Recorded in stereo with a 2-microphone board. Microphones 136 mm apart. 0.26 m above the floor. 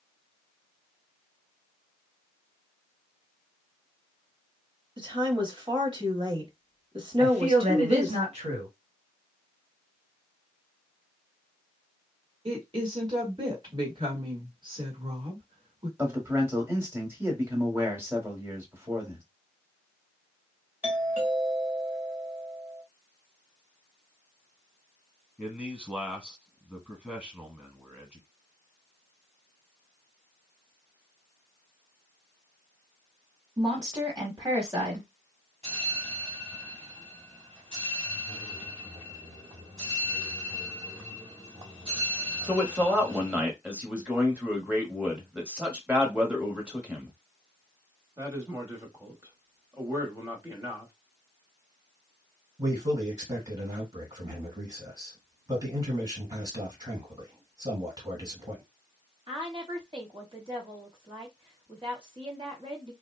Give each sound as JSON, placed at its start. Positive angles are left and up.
{"t": 5.0, "sound": "a woman speaking", "side_deg": -35, "distance_m": 1.1}
{"t": 7.2, "sound": "a man speaking", "side_deg": -50, "distance_m": 2.0}
{"t": 12.4, "sound": "a woman speaking", "side_deg": -35, "distance_m": 1.6}
{"t": 16.0, "sound": "a man speaking", "side_deg": -15, "distance_m": 1.2}
{"t": 20.8, "sound": "a doorbell", "side_deg": -15, "distance_m": 1.6}
{"t": 25.4, "sound": "a man speaking", "side_deg": -10, "distance_m": 1.5}
{"t": 33.6, "sound": "a woman speaking", "side_deg": -30, "distance_m": 1.1}
{"t": 35.6, "sound": "a bell", "side_deg": -45, "distance_m": 2.0}
{"t": 42.4, "sound": "a man speaking", "side_deg": -10, "distance_m": 1.0}
{"t": 48.2, "sound": "a woman speaking", "side_deg": -20, "distance_m": 1.1}
{"t": 52.6, "sound": "a man speaking", "side_deg": -25, "distance_m": 1.8}
{"t": 59.3, "sound": "a woman speaking", "side_deg": -40, "distance_m": 1.3}